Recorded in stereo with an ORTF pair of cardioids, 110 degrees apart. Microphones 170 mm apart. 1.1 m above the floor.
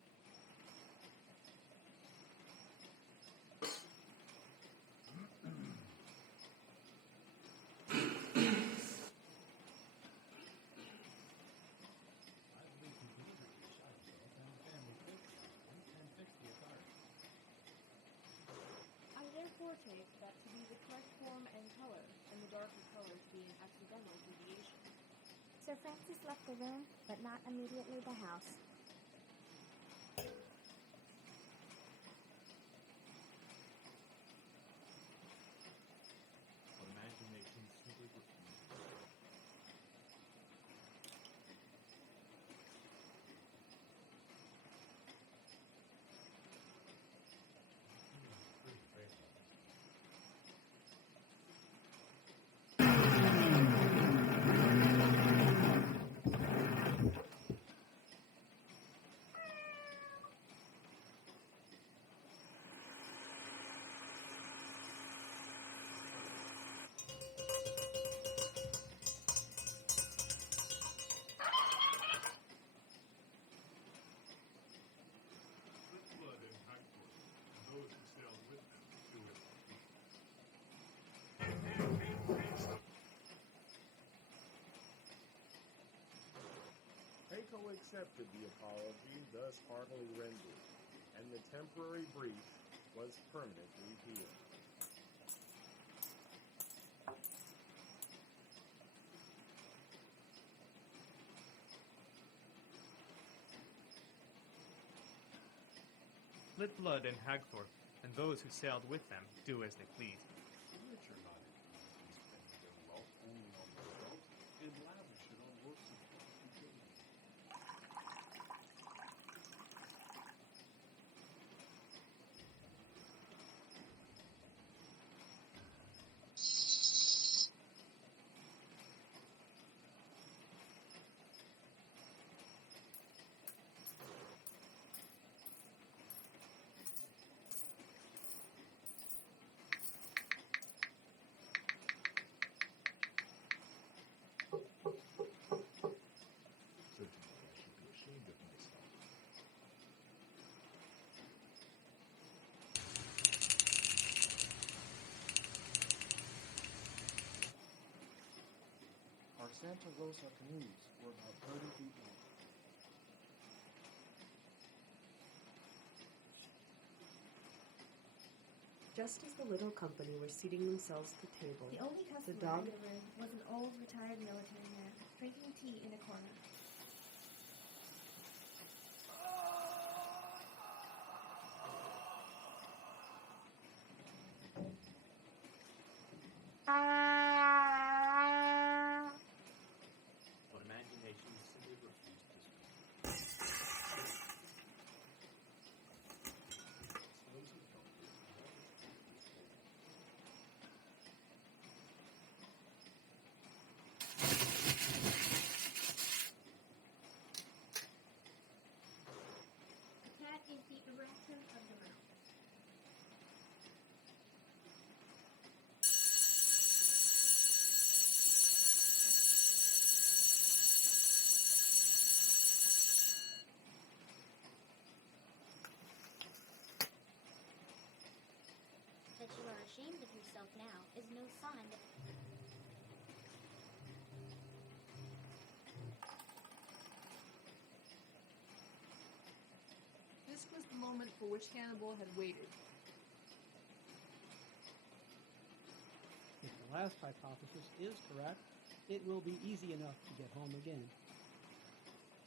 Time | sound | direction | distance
3.6 | a snare drum | 60° left | 2.5 m
5.1 | throat clearing | 50° left | 0.9 m
7.9 | throat clearing | 60° right | 0.6 m
10.3 | throat clearing | 50° left | 1.5 m
12.5 | a man speaking | 50° left | 1.8 m
19.1 | a woman speaking | 45° left | 1.3 m
25.6 | a woman speaking | 15° right | 0.6 m
30.2 | a clunk | 40° left | 0.7 m
36.8 | a man speaking | 40° left | 1.7 m
41.0 | crushing | 45° right | 0.8 m
47.8 | a man speaking | 65° left | 2 m
52.8 | a drill | 55° left | 2.0 m
59.3 | a cat meowing | 55° left | 2 m
62.4 | a hair dryer | 15° left | 1.0 m
67.0 | tapping | 50° left | 1.6 m
71.4 | a scream | 60° left | 2 m
75.9 | a man speaking | 60° left | 2.5 m
81.4 | a bird | 55° left | 0.8 m
87.3 | a man speaking | 20° left | 0.6 m
94.2 | a dropped coin | 35° left | 1.2 m
97.1 | a thud | 50° right | 1.3 m
106.6 | a man speaking | 65° left | 0.6 m
110.7 | a man speaking | 70° left | 1.7 m
117.5 | dripping | 15° right | 0.7 m
122.4 | an explosion | 70° left | 2.5 m
126.4 | a rattle | 30° right | 0.8 m
132.9 | a dropped coin | 60° left | 2.5 m
139.7 | typing on a keyboard | 5° right | 0.6 m
144.5 | knocking | 50° right | 1.0 m
146.9 | a man speaking | 70° left | 1.1 m
152.8 | a bell | 65° left | 0.6 m
159.4 | a man speaking | 30° right | 1.0 m
166.3 | whispering | 10° right | 1.1 m
168.9 | a woman speaking | 55° right | 1.0 m
171.7 | a woman speaking | 50° left | 1.9 m
176.5 | a hiss | 35° left | 1.5 m
179.1 | breathing | 65° right | 1.0 m
183.9 | a sliding door | 70° left | 1.1 m
186.7 | a trumpet | 20° right | 0.8 m
190.5 | a man speaking | 70° left | 2 m
193.0 | breaking glass | 15° right | 1.2 m
197.1 | a man speaking | 70° left | 2.5 m
204.0 | crumpling | 60° right | 0.9 m
207.3 | a camera shutter | 25° right | 0.8 m
210.1 | a woman speaking | 60° left | 2.5 m
215.8 | a bell | 35° left | 0.6 m
225.6 | chewing | 20° left | 0.9 m
229.2 | a woman speaking | straight ahead | 1.1 m
232.0 | a piano | 65° left | 2.5 m
236.0 | a dropped coin | 30° right | 1.6 m
240.3 | a woman speaking | 65° left | 1.0 m
246.4 | a man speaking | 40° right | 0.5 m